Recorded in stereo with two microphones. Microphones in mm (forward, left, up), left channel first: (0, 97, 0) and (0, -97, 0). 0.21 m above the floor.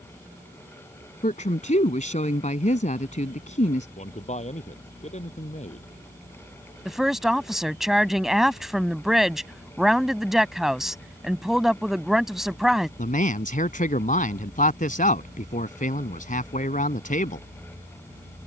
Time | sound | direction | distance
1.2 | a woman speaking | 40° left (ahead or behind) | ?
4.0 | a man speaking | 35° left (ahead or behind) | ?
6.8 | a woman speaking | centre (ahead or behind) | ?
13.0 | a man speaking | 45° left (ahead or behind) | ?